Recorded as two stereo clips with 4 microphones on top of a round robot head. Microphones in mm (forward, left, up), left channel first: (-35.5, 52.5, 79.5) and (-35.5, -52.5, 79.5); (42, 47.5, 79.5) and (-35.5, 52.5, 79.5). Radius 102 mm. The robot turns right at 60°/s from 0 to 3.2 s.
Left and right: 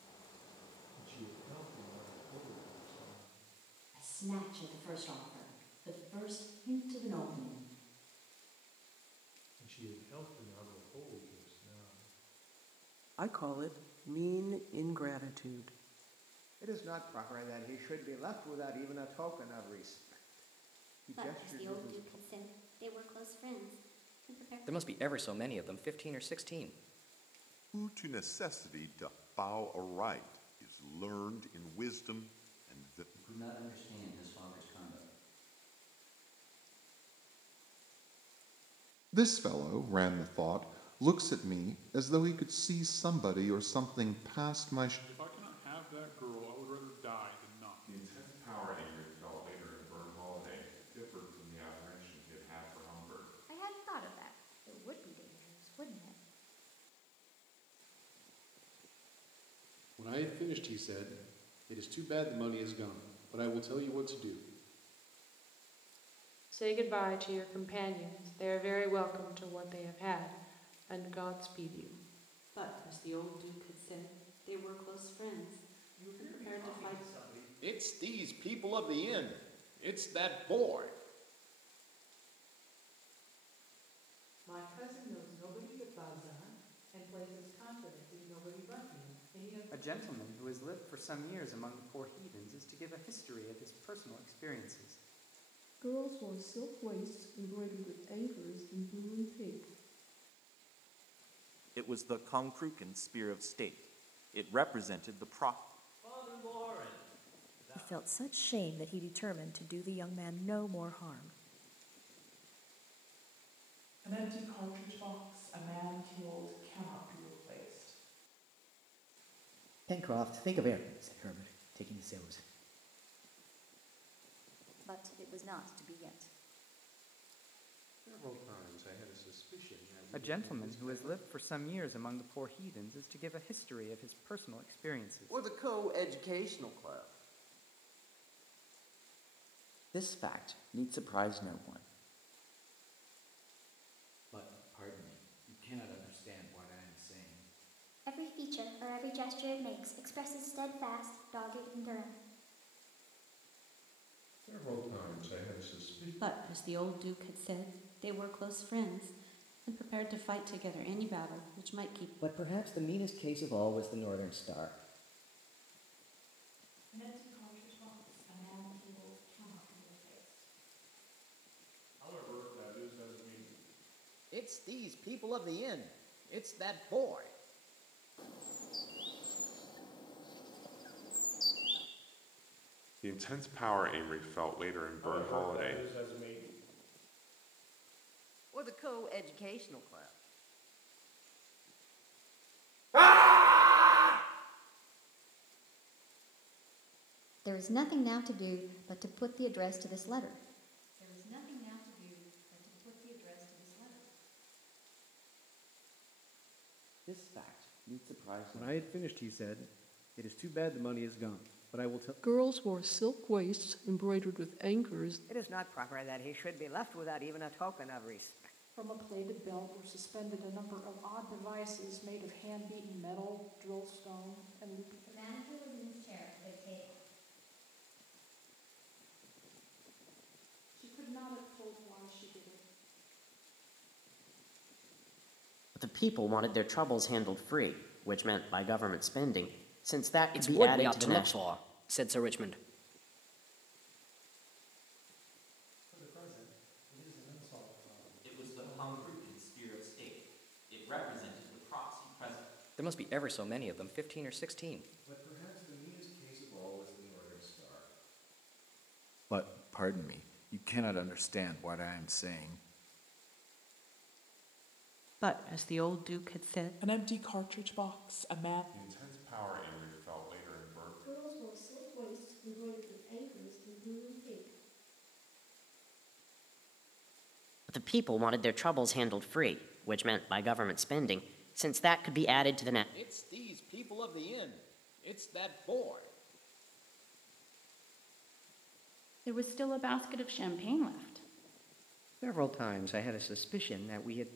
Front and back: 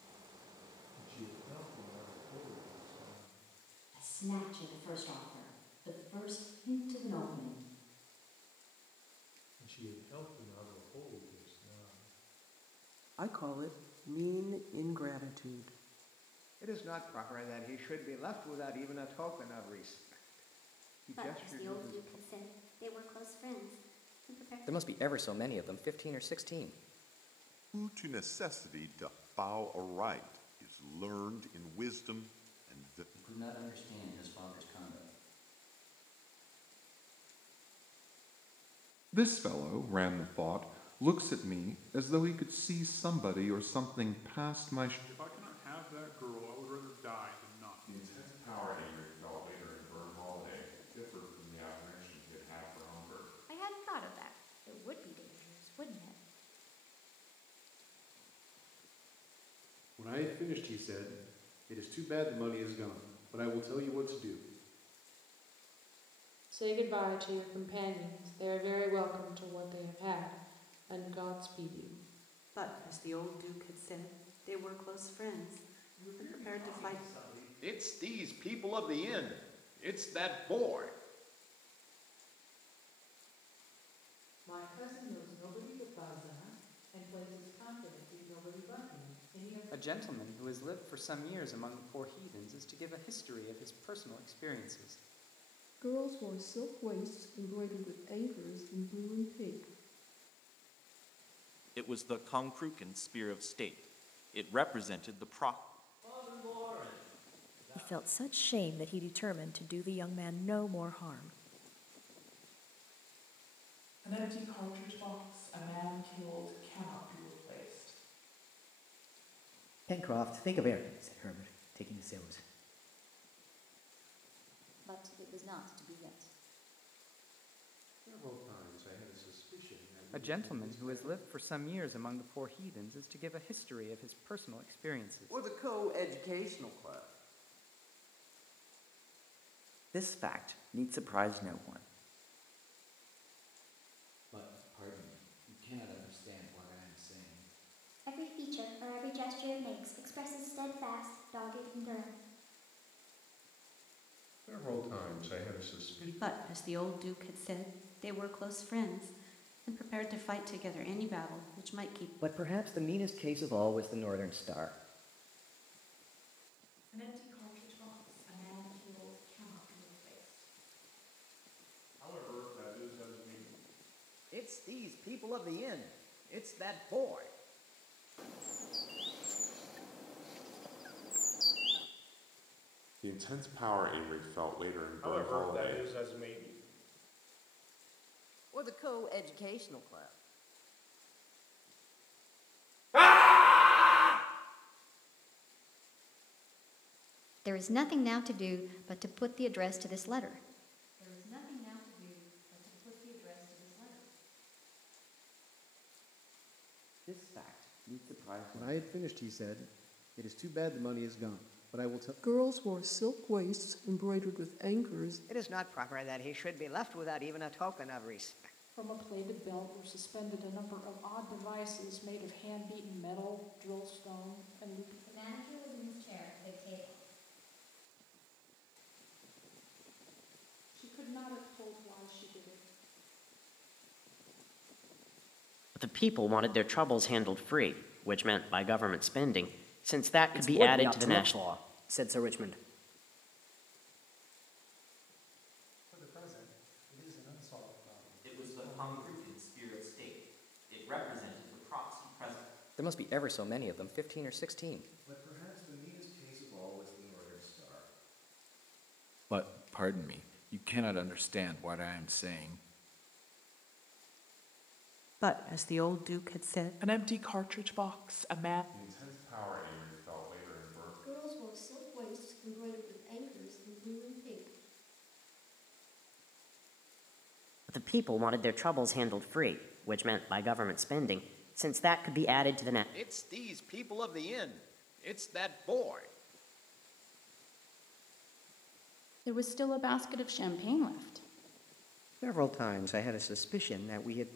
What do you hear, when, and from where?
1.0 s a man speaking: 140° right, 4.5 m; by 3.5 s 5° right, 4.5 m
3.9 s a woman speaking: straight ahead, 7 m
9.6 s a man speaking: 5° left, 3.5 m
13.2 s a woman speaking: 145° right, 0.9 m
16.6 s a man speaking: 65° right, 1.1 m
21.2 s a woman speaking: 60° right, 2 m
24.7 s a man speaking: straight ahead, 0.8 m
27.7 s a man speaking: 140° left, 0.7 m
33.1 s a man speaking: 30° left, 5 m
39.1 s a man speaking: 125° right, 0.6 m
45.1 s a man speaking: 115° right, 1.7 m
47.9 s a man speaking: 20° right, 10 m
53.5 s a woman speaking: 40° left, 1.5 m
60.0 s a man speaking: 120° right, 1.9 m
66.5 s a woman speaking: 170° left, 2.0 m
72.5 s a woman speaking: 50° left, 2.5 m
76.0 s a man speaking: 30° right, 9 m
77.6 s a man speaking: 105° right, 1.4 m
84.5 s a woman speaking: 10° right, 3.5 m
89.7 s a man speaking: 25° left, 1.5 m
95.8 s a woman speaking: 35° left, 1.2 m
101.8 s a man speaking: 80° right, 0.5 m
106.0 s a man speaking: 165° left, 3 m
107.8 s a woman speaking: 40° left, 0.6 m
114.0 s a woman speaking: 25° right, 5 m
119.9 s a man speaking: 50° right, 0.8 m
124.8 s a woman speaking: 155° right, 1.6 m
128.1 s a man speaking: 145° right, 2.5 m
130.1 s a man speaking: 140° left, 0.6 m
135.3 s a woman speaking: 135° right, 1.4 m
139.9 s a man speaking: 120° left, 0.9 m
144.3 s a man speaking: 155° left, 2.5 m
148.1 s a woman speaking: 145° right, 2.5 m
154.5 s a man speaking: 70° left, 3.5 m
156.2 s a woman speaking: 85° right, 1.4 m
162.2 s a man speaking: 105° left, 0.8 m
166.9 s a woman speaking: 80° left, 10 m
172.0 s a man speaking: 80° right, 5.5 m
174.3 s a man speaking: 135° right, 0.8 m
178.2 s a bird: 90° left, 1.0 m
183.0 s a man speaking: 170° left, 1.4 m
185.0 s a man speaking: 90° left, 3.5 m
188.5 s a woman speaking: 10° left, 0.8 m
192.9 s a scream: 100° right, 0.9 m
197.4 s a woman speaking: 80° left, 1.2 m
201.0 s a woman speaking: 100° right, 4 m
207.1 s a man speaking: 115° right, 1.0 m
208.5 s a man speaking: 155° left, 0.7 m
212.2 s a woman speaking: 165° right, 0.7 m
215.3 s a man speaking: 65° left, 0.7 m
218.8 s a woman speaking: 30° right, 1.8 m
225.1 s a woman speaking: 20° left, 3.5 m
230.8 s a woman speaking: 30° left, 2 m
235.8 s a man speaking: 65° left, 0.7 m
240.3 s a man speaking: 175° left, 0.7 m
245.9 s a man speaking: 45° left, 4 m
248.2 s a man speaking: 120° left, 6.5 m
252.8 s a man speaking: straight ahead, 0.7 m
255.1 s a man speaking: 125° left, 9 m
259.3 s a man speaking: 130° left, 0.6 m
265.2 s a woman speaking: 20° left, 0.7 m
266.8 s a woman speaking: 100° left, 0.8 m
268.7 s a man speaking: 130° right, 3.5 m
271.0 s a woman speaking: 80° left, 4.5 m
277.7 s a man speaking: 175° left, 0.6 m
282.9 s a man speaking: 80° left, 0.9 m
289.3 s a woman speaking: 15° left, 1.1 m
292.2 s a man speaking: 25° left, 0.7 m